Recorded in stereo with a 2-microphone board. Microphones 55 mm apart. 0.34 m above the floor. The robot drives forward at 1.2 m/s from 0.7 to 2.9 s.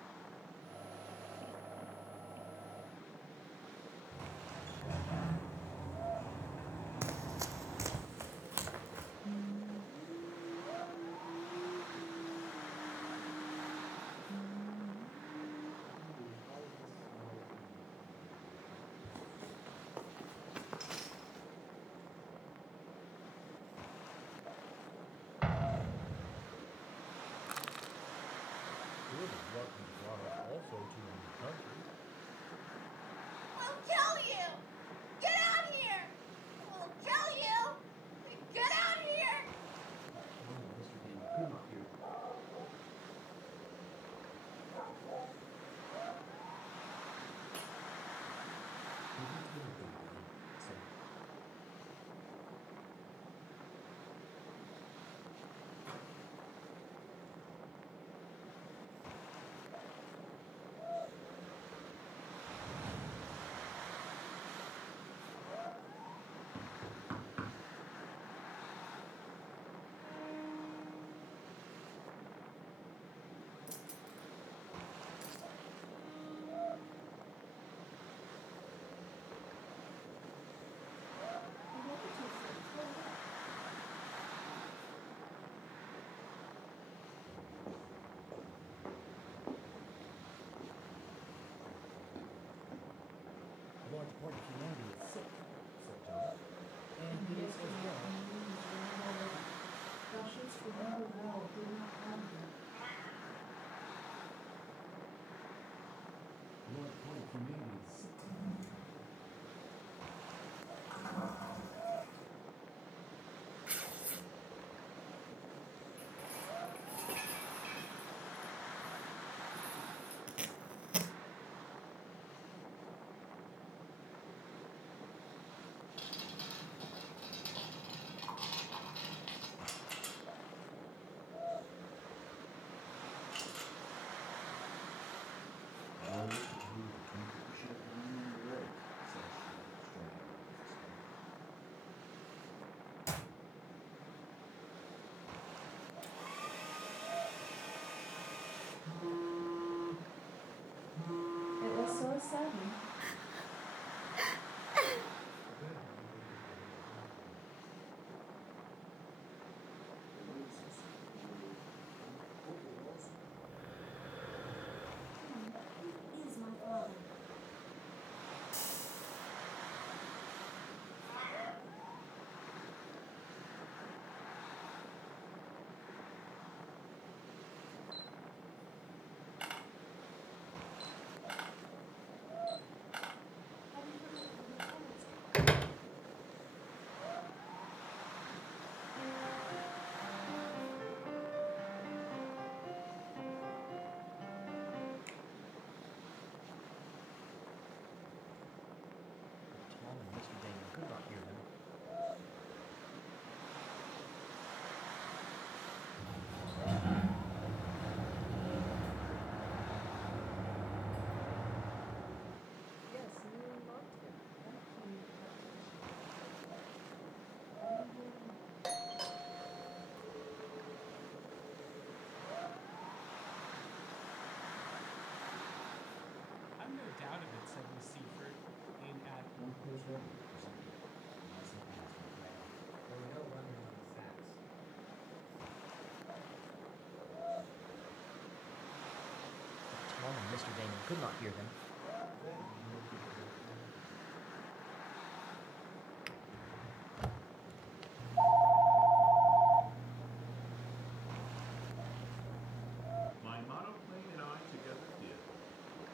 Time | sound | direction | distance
4.1 | a sliding door | 50° left (ahead or behind) | 2.5 m
7.0 | running footsteps | 50° right (ahead or behind) | 0.9 m
9.2 | singing | 55° left (ahead or behind) | 0.7 m
15.8 | a man speaking | 80° left | 8.5 m
19.0 | running footsteps | 45° right (ahead or behind) | 3 m
25.4 | an explosion | 15° right (ahead or behind) | 1.0 m
27.5 | crushing | 5° left (ahead or behind) | 0.6 m
29.1 | a man speaking | 35° left (ahead or behind) | 1.2 m
33.6 | a shout | 60° right (ahead or behind) | 2.5 m
40.1 | a man speaking | 15° right (ahead or behind) | 4 m
42.0 | a dog barking | 85° left | 9 m
47.5 | breaking glass | 30° left (ahead or behind) | 4 m
49.2 | a man speaking | 60° left (ahead or behind) | 3 m
55.9 | a microwave | 35° right (ahead or behind) | 3 m
62.5 | a whoosh | 40° right (ahead or behind) | 0.5 m
66.5 | knocking | 35° right (ahead or behind) | 5 m
70.0 | a violin | 45° left (ahead or behind) | 6 m
73.7 | keys jangling | 10° right (ahead or behind) | 4 m
75.9 | a violin | 15° right (ahead or behind) | 3.5 m
81.7 | a woman speaking | 85° left | 9 m
87.3 | footsteps | 5° left (ahead or behind) | 6 m
93.8 | a man speaking | 35° left (ahead or behind) | 1.2 m
97.1 | a woman speaking | 40° left (ahead or behind) | 6 m
102.7 | a cat meowing | 30° left (ahead or behind) | 6 m
106.7 | a man speaking | 5° left (ahead or behind) | 2.5 m
108.2 | a toilet flushing | 60° left (ahead or behind) | 3 m
113.7 | tearing paper | 25° right (ahead or behind) | 1.2 m
116.0 | dishes clattering | 30° right (ahead or behind) | 4 m
120.3 | tape being pulled | 20° right (ahead or behind) | 1.3 m
126.0 | dripping | 25° left (ahead or behind) | 2 m
129.6 | a rattle | 5° left (ahead or behind) | 2.0 m
136.0 | a man speaking | 40° left (ahead or behind) | 1.8 m
137.5 | a man speaking | 80° left | 5.5 m
143.1 | a clap | 60° left (ahead or behind) | 5 m
146.0 | a hair dryer | 20° left (ahead or behind) | 6.5 m
148.8 | a phone buzzing | 40° right (ahead or behind) | 2.5 m
151.6 | a woman speaking | 40° left (ahead or behind) | 2.0 m
153.0 | crying | 20° right (ahead or behind) | 1.0 m
155.5 | a man speaking | 35° right (ahead or behind) | 4.5 m
160.1 | a man speaking | 65° left (ahead or behind) | 3.5 m
163.2 | breathing | 25° right (ahead or behind) | 4.5 m
165.2 | a woman speaking | 55° left (ahead or behind) | 4 m
168.5 | frying | 55° left (ahead or behind) | 2.5 m
171.1 | a cat meowing | 75° left (ahead or behind) | 3.5 m
177.9 | a camera shutter | 20° right (ahead or behind) | 2 m
183.7 | a woman speaking | 20° right (ahead or behind) | 2.5 m
185.3 | a door slam | 25° left (ahead or behind) | 0.6 m
189.0 | a piano | 20° right (ahead or behind) | 3 m
195.1 | a finger snap | 45° right (ahead or behind) | 1.8 m
199.5 | a man speaking | 20° left (ahead or behind) | 1.5 m
206.0 | a sliding door | 25° right (ahead or behind) | 5 m
212.9 | a woman speaking | 35° left (ahead or behind) | 1.0 m
214.4 | a woman speaking | 85° left | 9 m
218.6 | a doorbell | 5° right (ahead or behind) | 1.3 m
220.0 | a clink | 25° left (ahead or behind) | 2.5 m
226.6 | a man speaking | 5° left (ahead or behind) | 2.0 m
229.4 | a man speaking | 65° left (ahead or behind) | 5 m
232.9 | a man speaking | 65° left (ahead or behind) | 7.5 m
239.7 | a man speaking | 10° right (ahead or behind) | 1.2 m
242.1 | a man speaking | 80° left | 9 m
246.1 | a drawer | 15° right (ahead or behind) | 0.6 m
248.0 | a phone ringing | 60° right (ahead or behind) | 0.9 m
253.2 | a man speaking | 35° left (ahead or behind) | 3 m